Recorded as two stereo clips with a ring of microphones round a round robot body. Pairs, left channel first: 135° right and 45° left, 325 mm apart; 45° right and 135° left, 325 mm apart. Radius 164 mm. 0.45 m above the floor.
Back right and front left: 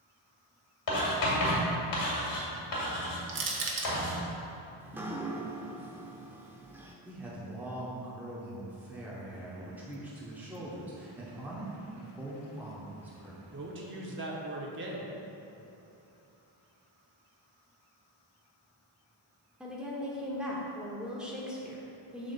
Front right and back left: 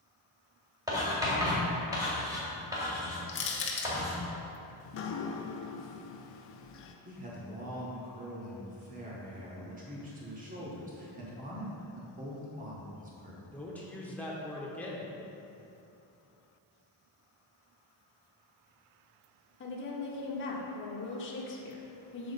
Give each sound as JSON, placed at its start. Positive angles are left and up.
{"t": 0.9, "sound": "writing", "azimuth_deg": -145, "distance_m": 2.0}
{"t": 3.3, "sound": "crushing", "azimuth_deg": 0, "distance_m": 0.9}
{"t": 4.8, "sound": "dripping", "azimuth_deg": -35, "distance_m": 0.5}
{"t": 7.0, "sound": "a man speaking", "azimuth_deg": 125, "distance_m": 0.9}
{"t": 13.5, "sound": "a woman speaking", "azimuth_deg": 35, "distance_m": 0.9}
{"t": 19.6, "sound": "a woman speaking", "azimuth_deg": -40, "distance_m": 0.8}